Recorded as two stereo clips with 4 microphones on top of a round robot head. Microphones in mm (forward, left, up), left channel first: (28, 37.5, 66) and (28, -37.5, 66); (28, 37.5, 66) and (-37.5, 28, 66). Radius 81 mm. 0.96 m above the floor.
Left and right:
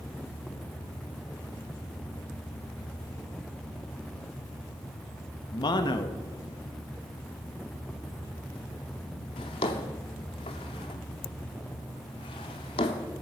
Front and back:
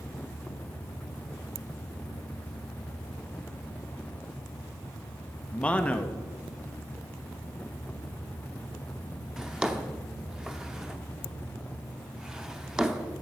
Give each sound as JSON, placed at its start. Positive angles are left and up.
{"t": 5.5, "sound": "a man speaking", "azimuth_deg": 80, "distance_m": 1.4}
{"t": 9.4, "sound": "a drawer", "azimuth_deg": 110, "distance_m": 0.8}